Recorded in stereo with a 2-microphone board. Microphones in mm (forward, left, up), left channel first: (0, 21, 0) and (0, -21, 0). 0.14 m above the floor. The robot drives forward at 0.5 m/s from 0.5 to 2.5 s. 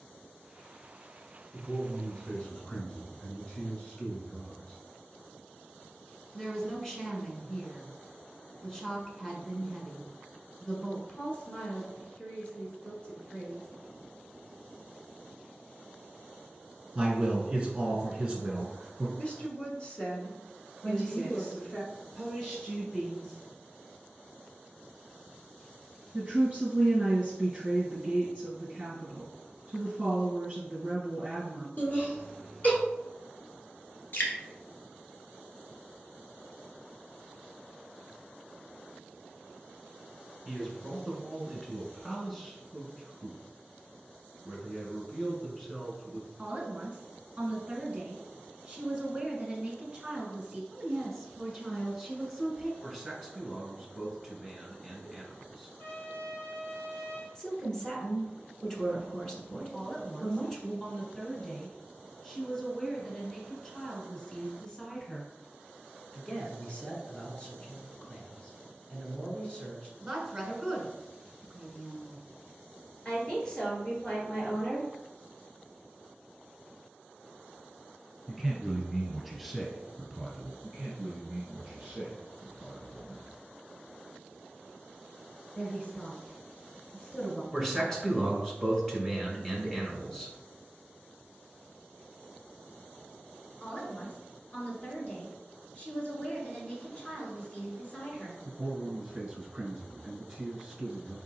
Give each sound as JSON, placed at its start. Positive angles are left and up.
{"t": 1.5, "sound": "a man speaking", "side_deg": 25, "distance_m": 1.2}
{"t": 6.3, "sound": "a woman speaking", "side_deg": 10, "distance_m": 1.3}
{"t": 11.1, "sound": "a woman speaking", "side_deg": 25, "distance_m": 1.2}
{"t": 16.9, "sound": "a man speaking", "side_deg": -20, "distance_m": 1.8}
{"t": 19.2, "sound": "a woman speaking", "side_deg": 30, "distance_m": 1.2}
{"t": 20.8, "sound": "a woman speaking", "side_deg": 5, "distance_m": 1.2}
{"t": 26.1, "sound": "a woman speaking", "side_deg": -15, "distance_m": 2.5}
{"t": 31.8, "sound": "laughter", "side_deg": 40, "distance_m": 1.8}
{"t": 34.1, "sound": "dripping", "side_deg": 50, "distance_m": 1.5}
{"t": 40.5, "sound": "a man speaking", "side_deg": 0, "distance_m": 1.1}
{"t": 46.4, "sound": "a woman speaking", "side_deg": -20, "distance_m": 1.8}
{"t": 50.7, "sound": "a woman speaking", "side_deg": 0, "distance_m": 1.1}
{"t": 52.8, "sound": "a man speaking", "side_deg": 0, "distance_m": 1.5}
{"t": 55.8, "sound": "a trumpet", "side_deg": 70, "distance_m": 1.3}
{"t": 57.4, "sound": "a woman speaking", "side_deg": 10, "distance_m": 1.5}
{"t": 59.7, "sound": "a woman speaking", "side_deg": 15, "distance_m": 1.4}
{"t": 66.1, "sound": "a man speaking", "side_deg": 25, "distance_m": 1.2}
{"t": 70.0, "sound": "a woman speaking", "side_deg": -5, "distance_m": 1.4}
{"t": 73.0, "sound": "a woman speaking", "side_deg": 20, "distance_m": 2.0}
{"t": 78.3, "sound": "a man speaking", "side_deg": 5, "distance_m": 1.5}
{"t": 80.6, "sound": "a man speaking", "side_deg": -5, "distance_m": 2.0}
{"t": 85.5, "sound": "a woman speaking", "side_deg": 25, "distance_m": 1.7}
{"t": 87.5, "sound": "a man speaking", "side_deg": 5, "distance_m": 1.5}
{"t": 93.6, "sound": "a woman speaking", "side_deg": 30, "distance_m": 2.0}
{"t": 98.5, "sound": "a man speaking", "side_deg": -15, "distance_m": 2.0}